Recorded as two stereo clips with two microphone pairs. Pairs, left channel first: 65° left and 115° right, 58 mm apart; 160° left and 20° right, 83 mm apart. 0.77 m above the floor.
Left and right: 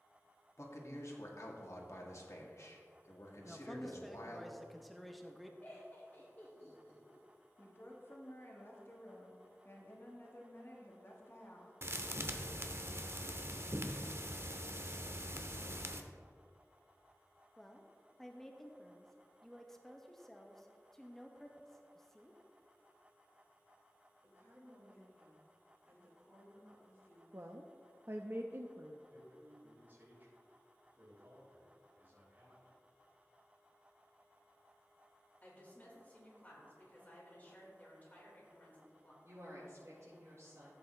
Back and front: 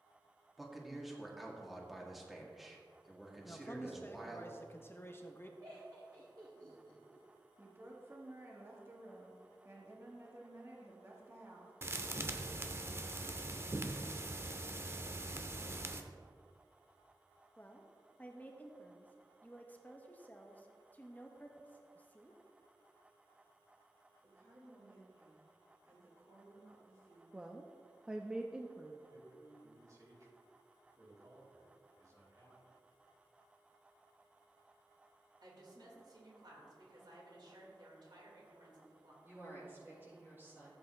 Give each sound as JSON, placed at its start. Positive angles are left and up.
{"t": 0.6, "sound": "a man speaking", "azimuth_deg": 70, "distance_m": 1.6}
{"t": 3.5, "sound": "a man speaking", "azimuth_deg": 150, "distance_m": 0.8}
{"t": 5.6, "sound": "laughter", "azimuth_deg": 15, "distance_m": 1.6}
{"t": 7.6, "sound": "a woman speaking", "azimuth_deg": 35, "distance_m": 1.4}
{"t": 11.8, "sound": "a thud", "azimuth_deg": -75, "distance_m": 0.7}
{"t": 17.6, "sound": "a woman speaking", "azimuth_deg": 135, "distance_m": 0.9}
{"t": 24.2, "sound": "a woman speaking", "azimuth_deg": -60, "distance_m": 3.5}
{"t": 27.3, "sound": "a woman speaking", "azimuth_deg": -90, "distance_m": 0.5}
{"t": 29.1, "sound": "a man speaking", "azimuth_deg": -60, "distance_m": 4.0}
{"t": 35.4, "sound": "a woman speaking", "azimuth_deg": 5, "distance_m": 3.0}
{"t": 39.2, "sound": "a woman speaking", "azimuth_deg": -80, "distance_m": 4.0}